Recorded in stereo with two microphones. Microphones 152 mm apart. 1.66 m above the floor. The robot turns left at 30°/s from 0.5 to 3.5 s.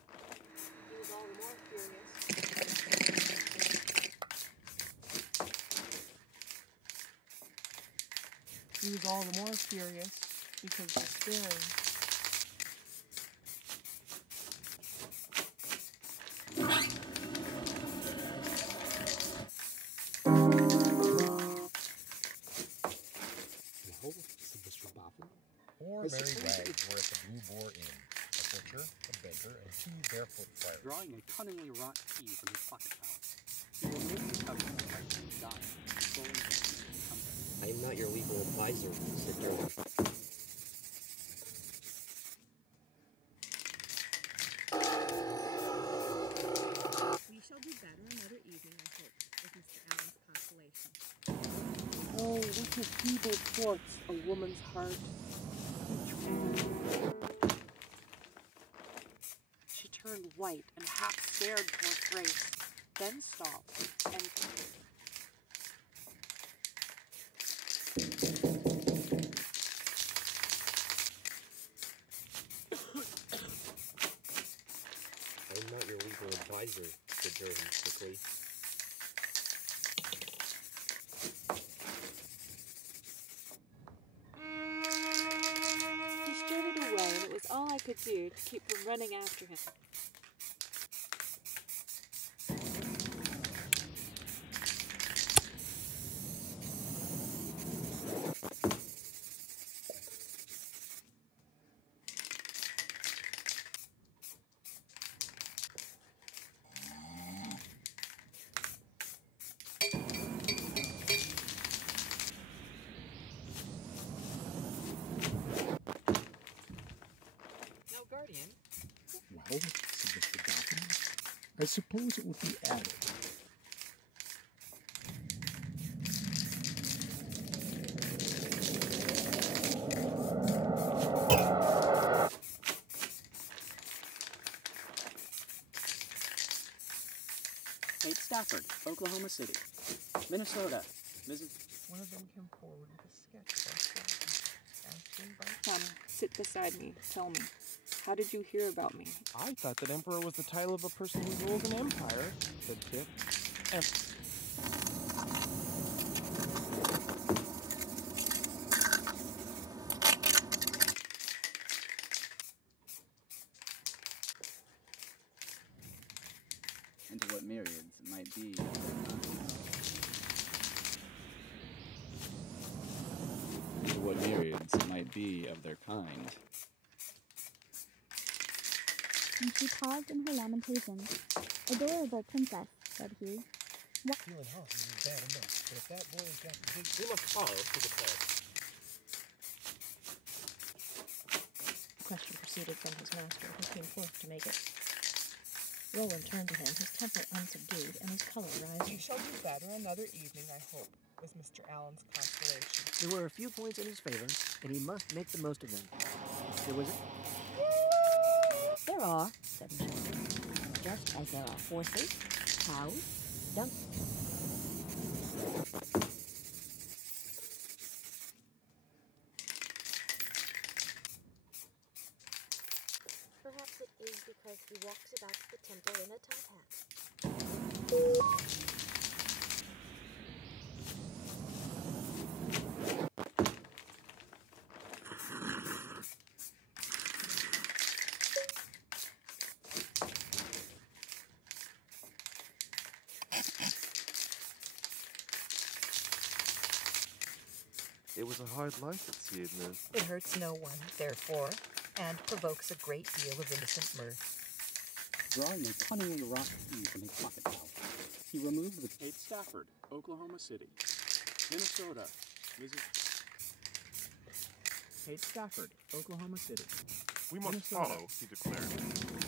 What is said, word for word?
He was all the more furious. He was all the more furious because the spin Four merry wags were at the Blue Boar Inn, a butcher, a baker, and two barefoot friars. Drawing a cunningly wrought key from his pocket pouch, they were making covenants to write to die, slowly to the company. I am not your legal advisor, said Joe. We shall do better another evening, I hope, with Mister Allen's consolation. Oh, what a feeble quartz a woman's heart. She turned white and half stared toward Grace, then stopped and... I'm not your legal advisor, said Durham quickly. All I could do to keep from running after him. Guardian. Well, said Mister Gotham, I suppose it would be added. Kate Stafford, Oklahoma City. Minnesota, Missus One of them came forward with a sketch of us. Come, sit beside me. Tell me. How did you hear about me? I thought that Emperor was the title of a person who ruled an empire, said Tip. Em and to what myriads it might be. And to what myriads it might be of their kind. And she paused in her lamentations. Adorable princess, said he. What? Feeling hungry is bad enough, but if that boy has got the big... We must follow to the place. The question proceeded from his master, who came forth to make it. Roland turned to him, his temper unsubdued, and his color rising. You shall do better another evening, I hope, was Mister Allen's consolation. There were a few points in his favor, and he must make the most of them. There was a... There are, said Michelle, just as there are horses, cows, donkeys. Perhaps it is because he walks about the temple in a top hat. It was a hard life at Siedna. It hurts no one, therefore, and provokes a great deal of innocent mirth. Drawing a cunningly wrought key from his pocket pouch, he removed the... Kate Stafford, Oklahoma City. Minnesota, Missus Kate Stafford, Oklahoma City. We must Minnesota. Follow, he declared.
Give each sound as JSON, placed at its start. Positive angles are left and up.
{"t": 0.9, "sound": "a woman speaking", "azimuth_deg": 45}
{"t": 2.3, "sound": "crushing", "side_deg": -85}
{"t": 4.2, "sound": "a clap", "side_deg": -30}
{"t": 8.8, "sound": "a woman speaking", "side_deg": -15}
{"t": 11.0, "sound": "a thud", "side_deg": -50}
{"t": 16.5, "sound": "a sliding door", "side_deg": 30}
{"t": 20.2, "sound": "a piano", "side_deg": -25}
{"t": 23.8, "sound": "a man speaking", "side_deg": 50}
{"t": 25.8, "sound": "a man speaking", "side_deg": -80}
{"t": 30.8, "sound": "a man speaking", "side_deg": -10}
{"t": 37.6, "sound": "a man speaking", "side_deg": 60}
{"t": 44.7, "sound": "a zipper", "side_deg": 25}
{"t": 47.3, "sound": "a woman speaking", "side_deg": -75}
{"t": 52.1, "sound": "a woman speaking", "side_deg": 15}
{"t": 56.2, "sound": "a piano", "side_deg": 60}
{"t": 59.7, "sound": "a woman speaking", "side_deg": 10}
{"t": 68.0, "sound": "knocking", "side_deg": -55}
{"t": 72.7, "sound": "a cough", "side_deg": 35}
{"t": 75.5, "sound": "a man speaking", "side_deg": -60}
{"t": 80.0, "sound": "a dropped coin", "side_deg": -45}
{"t": 84.4, "sound": "a violin", "side_deg": -20}
{"t": 86.3, "sound": "a woman speaking", "side_deg": -45}
{"t": 89.7, "sound": "tapping", "side_deg": -20}
{"t": 93.7, "sound": "a camera shutter", "side_deg": -5}
{"t": 99.9, "sound": "a pop", "side_deg": -80}
{"t": 106.6, "sound": "snoring", "side_deg": 55}
{"t": 109.8, "sound": "a bell", "side_deg": 70}
{"t": 115.3, "sound": "breathing", "side_deg": -70}
{"t": 117.9, "sound": "a man speaking", "side_deg": -65}
{"t": 119.3, "sound": "a man speaking", "side_deg": 70}
{"t": 125.1, "sound": "a whoosh", "side_deg": -30}
{"t": 131.3, "sound": "a clunk", "side_deg": -70}
{"t": 138.0, "sound": "a woman speaking", "side_deg": 30}
{"t": 141.9, "sound": "a woman speaking", "side_deg": -5}
{"t": 145.7, "sound": "a woman speaking", "side_deg": 55}
{"t": 149.3, "sound": "a man speaking", "side_deg": 40}
{"t": 154.6, "sound": "cutlery clinking", "side_deg": -25}
{"t": 167.1, "sound": "a man speaking", "side_deg": 10}
{"t": 173.8, "sound": "a man speaking", "side_deg": 50}
{"t": 179.4, "sound": "a woman speaking", "side_deg": -30}
{"t": 184.2, "sound": "a man speaking", "side_deg": -50}
{"t": 187.0, "sound": "a man speaking", "side_deg": 45}
{"t": 192.0, "sound": "a woman speaking", "side_deg": 55}
{"t": 198.8, "sound": "a woman speaking", "side_deg": -45}
{"t": 203.0, "sound": "a man speaking", "side_deg": 0}
{"t": 205.9, "sound": "a shout", "side_deg": -55}
{"t": 208.9, "sound": "a woman speaking", "side_deg": 35}
{"t": 213.8, "sound": "an explosion", "side_deg": -25}
{"t": 217.1, "sound": "keys jangling", "side_deg": -45}
{"t": 223.4, "sound": "a woman speaking", "side_deg": -25}
{"t": 227.9, "sound": "an alarm", "side_deg": 70}
{"t": 234.8, "sound": "tearing paper", "side_deg": -15}
{"t": 238.4, "sound": "a cowbell", "side_deg": -35}
{"t": 243.2, "sound": "tape being pulled", "side_deg": -65}
{"t": 248.2, "sound": "a man speaking", "side_deg": -5}
{"t": 249.9, "sound": "a woman speaking", "side_deg": 0}
{"t": 255.3, "sound": "a man speaking", "side_deg": 50}
{"t": 259.0, "sound": "a woman speaking", "side_deg": -35}
{"t": 265.1, "sound": "a woman speaking", "side_deg": -25}
{"t": 267.3, "sound": "a man speaking", "side_deg": -5}